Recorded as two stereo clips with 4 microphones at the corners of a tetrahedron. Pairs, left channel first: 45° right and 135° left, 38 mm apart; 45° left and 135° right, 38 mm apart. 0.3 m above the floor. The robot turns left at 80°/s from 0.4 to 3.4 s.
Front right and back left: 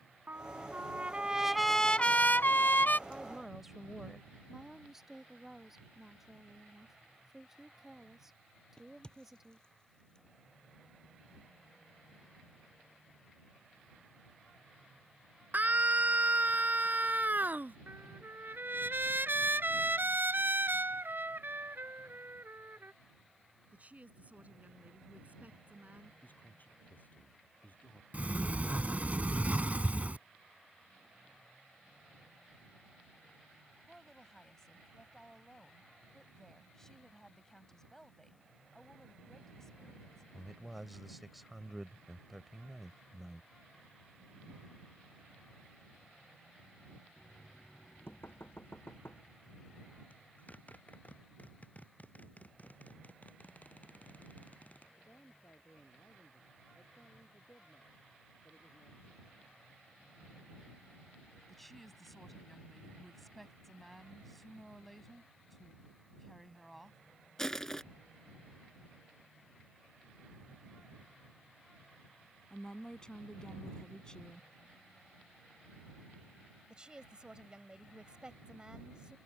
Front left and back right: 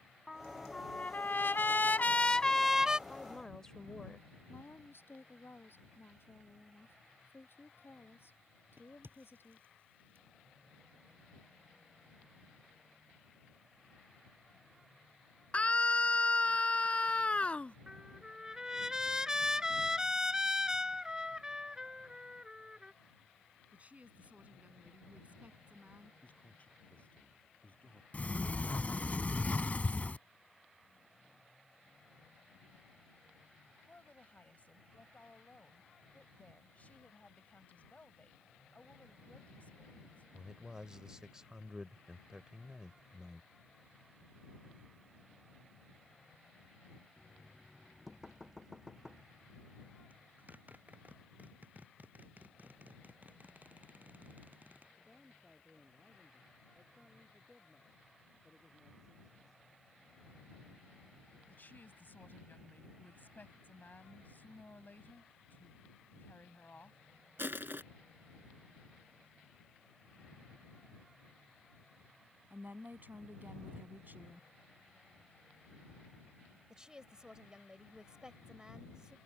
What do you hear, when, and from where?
0.3 s a trumpet: 140° left; by 3.0 s 65° right
3.1 s a woman speaking: 100° left; by 4.3 s 75° left
4.5 s a woman speaking: 55° left
8.8 s a crack: 110° right
15.5 s a scream: 105° left
17.9 s a trumpet: 155° left
23.7 s a woman speaking: straight behind
26.2 s a man speaking: 5° right
28.1 s a sliding door: 90° left
33.9 s a woman speaking: 30° left
40.3 s a man speaking: 140° right
47.2 s knocking: 50° right
50.1 s a zipper: 90° right
55.0 s a woman speaking: 40° right
61.5 s a woman speaking: 45° left
67.4 s crushing: 120° right
72.5 s a woman speaking: 110° right
76.7 s a woman speaking: 175° left